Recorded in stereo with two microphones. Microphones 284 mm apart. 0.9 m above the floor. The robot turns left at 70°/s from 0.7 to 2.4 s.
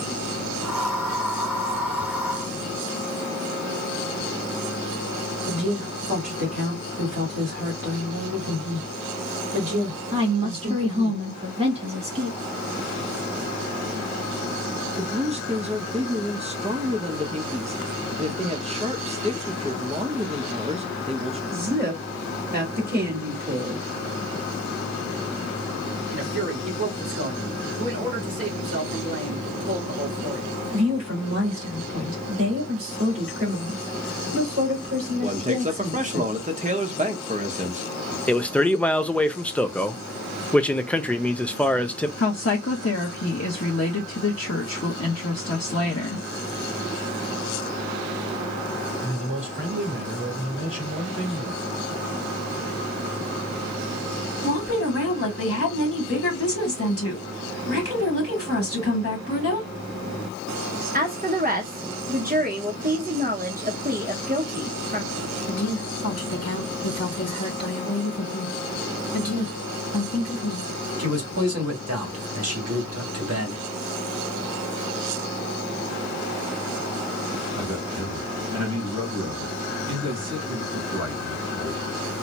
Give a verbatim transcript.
Adieu, faltered the Count, who felt his heart dying away within him. Adieu. I must hurry home and prevent his escape. The blueskins are bigger and stronger than the Pinkies. If they have sharp sticks which are longer than ours, they will zip at the candy pull. In a fury, he woke the Scar, who, in order to save himself from blame, told the whole story. Viewed from my standpoint, they are exploded criminals. What sort of person One takes up a fresh loan at the Taylor's Bank, for instance. It was thirty miles away from Stokoe, which in the country means as far as Tim. How psychotherapy is related to the church will interest us later. And the most friendly matter of the mention one thing more. Walking around like they hadn't any bigger business than to. Reckon they're looking for us to come back, Bruno? As for the rest, the jury will please acknowledge a plea of guilty from Adieu, faltered the Count, who felt his heart die away within him. Adieu, I think of me. She was poisoned with doubt as she drooped up to bed. I got pepper, and I need rubber. You guys sit with the right.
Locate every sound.
5.5 s a woman speaking: 60° right (ahead or behind), 1.7 m
10.1 s a woman speaking: 20° right (ahead or behind), 1.9 m
15.0 s a woman speaking: 20° right (ahead or behind), 0.8 m
21.5 s a woman speaking: 35° right (ahead or behind), 1.9 m
26.1 s a man speaking: 45° right (ahead or behind), 2.5 m
30.7 s a woman speaking: 50° right (ahead or behind), 3 m
35.2 s a man speaking: 25° right (ahead or behind), 1.0 m
38.3 s a man speaking: 5° left (ahead or behind), 0.6 m
42.2 s a woman speaking: 50° left (ahead or behind), 0.9 m
49.0 s a man speaking: 45° right (ahead or behind), 3 m
54.4 s a woman speaking: 55° left (ahead or behind), 1.6 m
60.9 s a woman speaking: 30° right (ahead or behind), 1.0 m
65.5 s a woman speaking: 60° left (ahead or behind), 1.6 m
71.0 s a man speaking: 55° right (ahead or behind), 1.9 m
77.6 s a man speaking: 60° right (ahead or behind), 2 m